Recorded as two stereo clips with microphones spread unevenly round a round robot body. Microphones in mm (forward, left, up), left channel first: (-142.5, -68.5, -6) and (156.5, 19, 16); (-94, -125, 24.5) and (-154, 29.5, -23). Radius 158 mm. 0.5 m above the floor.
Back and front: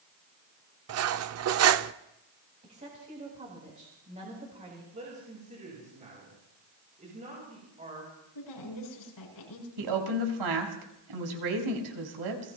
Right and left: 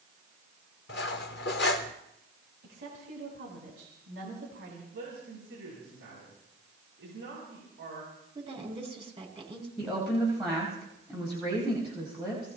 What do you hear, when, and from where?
0.9 s cutlery clinking: 25° right, 0.6 m
2.6 s a woman speaking: 85° left, 3.5 m
4.9 s a man speaking: 85° left, 8 m
8.3 s a woman speaking: 170° left, 7.5 m
9.8 s a woman speaking: 30° left, 4.5 m